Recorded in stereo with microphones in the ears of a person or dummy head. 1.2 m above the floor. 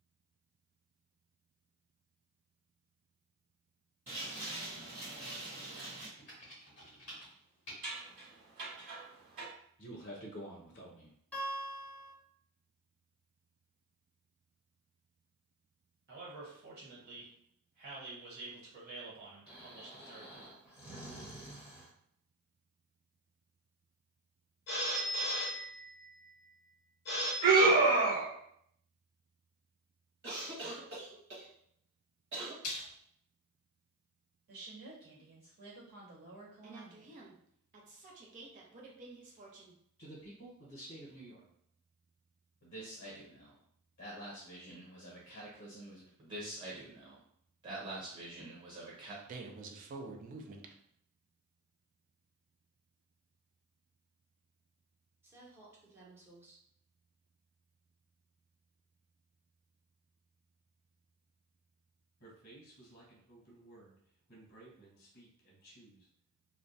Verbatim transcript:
You will have to go on without me. However, fortunately, Halley was able to prevail upon him to publish the third book. The Chinook Indians live upon the lower Columbia. And after him, at such a gate that would have been his fortune. To the people of the state of New York. This I do know. That last vision was of a cataclysm. Was... This I do know. That last vision was of a cat. Data was a forward movement. Serve hot with lemon sauce. Her face was like an open word when brave men speak and choose.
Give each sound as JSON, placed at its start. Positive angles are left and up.
{"t": 4.1, "sound": "footsteps", "side_deg": -15, "distance_m": 1.6}
{"t": 6.2, "sound": "typing on a keyboard", "side_deg": 40, "distance_m": 0.9}
{"t": 7.8, "sound": "scissors", "side_deg": -60, "distance_m": 1.3}
{"t": 9.8, "sound": "a man speaking", "side_deg": 45, "distance_m": 0.5}
{"t": 11.3, "sound": "a guitar", "side_deg": 10, "distance_m": 0.9}
{"t": 16.1, "sound": "a man speaking", "side_deg": -60, "distance_m": 1.3}
{"t": 19.5, "sound": "snoring", "side_deg": -5, "distance_m": 1.0}
{"t": 24.7, "sound": "a phone ringing", "side_deg": 50, "distance_m": 0.6}
{"t": 27.4, "sound": "a scream", "side_deg": -50, "distance_m": 0.9}
{"t": 30.2, "sound": "a cough", "side_deg": -60, "distance_m": 1.1}
{"t": 32.6, "sound": "a splash", "side_deg": 80, "distance_m": 0.6}
{"t": 34.5, "sound": "a woman speaking", "side_deg": -50, "distance_m": 0.9}
{"t": 36.6, "sound": "a woman speaking", "side_deg": -40, "distance_m": 0.7}
{"t": 40.0, "sound": "a man speaking", "side_deg": 55, "distance_m": 0.9}
{"t": 42.6, "sound": "a man speaking", "side_deg": 55, "distance_m": 0.8}
{"t": 46.2, "sound": "a man speaking", "side_deg": -30, "distance_m": 1.1}
{"t": 49.2, "sound": "a man speaking", "side_deg": -50, "distance_m": 0.6}
{"t": 55.2, "sound": "a woman speaking", "side_deg": -15, "distance_m": 0.8}
{"t": 62.2, "sound": "a man speaking", "side_deg": 45, "distance_m": 0.8}